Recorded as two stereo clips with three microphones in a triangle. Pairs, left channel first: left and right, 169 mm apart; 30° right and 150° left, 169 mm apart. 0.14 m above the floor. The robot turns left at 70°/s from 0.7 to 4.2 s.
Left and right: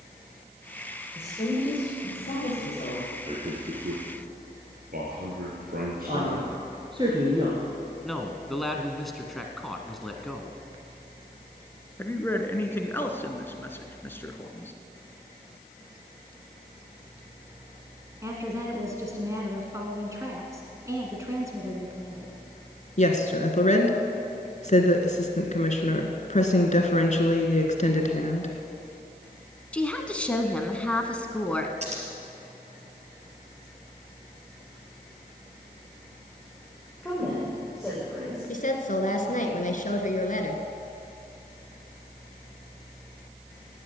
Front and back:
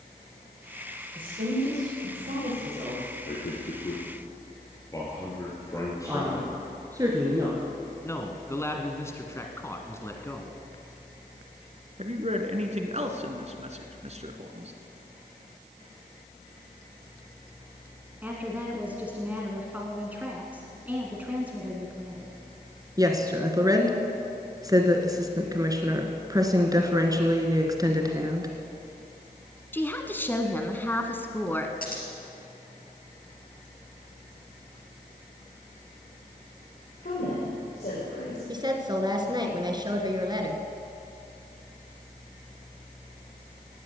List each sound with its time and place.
1.1 s a woman speaking: 170° right, 7 m; by 3.1 s 55° left, 7 m
3.2 s a man speaking: 30° right, 2.5 m; by 6.6 s 100° right, 2.5 m
6.1 s a man speaking: 145° right, 2 m
8.0 s a man speaking: straight ahead, 1.3 m
12.0 s a man speaking: 160° left, 1.3 m
18.2 s a woman speaking: 140° right, 1.8 m
23.0 s a woman speaking: 90° left, 1.8 m
29.7 s a woman speaking: 20° left, 1.2 m
31.8 s scissors: 45° right, 3 m
37.0 s a woman speaking: straight ahead, 6 m
38.5 s a woman speaking: 95° left, 1.7 m